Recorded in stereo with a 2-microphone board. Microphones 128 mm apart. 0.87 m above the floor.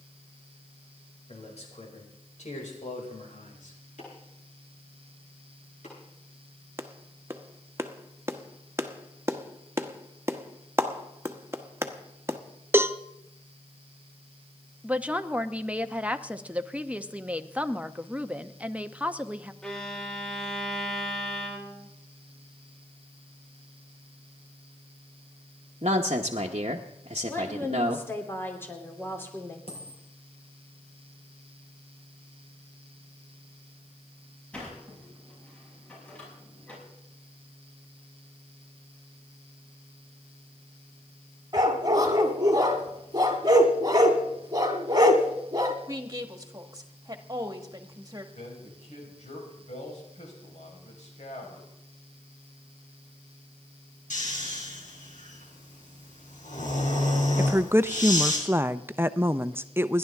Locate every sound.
1.3 s a man speaking: 55° left (ahead or behind), 5.5 m; by 3.8 s 75° left (ahead or behind), 5 m
4.0 s chopping: 70° left (ahead or behind), 9.5 m
6.8 s a clap: 20° right (ahead or behind), 1.1 m
12.7 s a cowbell: 15° right (ahead or behind), 0.6 m
14.8 s a woman speaking: 10° right (ahead or behind), 0.8 m
19.6 s a violin: 5° left (ahead or behind), 1.5 m
25.8 s a man speaking: 50° right (ahead or behind), 0.9 m
27.3 s a woman speaking: 20° left (ahead or behind), 3 m
29.7 s a dropped coin: 50° left (ahead or behind), 4.5 m
34.5 s a sliding door: 10° left (ahead or behind), 6 m
41.5 s a dog barking: 30° right (ahead or behind), 1.8 m
45.9 s a woman speaking: 25° right (ahead or behind), 1.5 m
48.4 s a man speaking: 65° left (ahead or behind), 4.5 m
54.1 s snoring: 80° left, 4.5 m
57.4 s a woman speaking: 15° right (ahead or behind), 0.5 m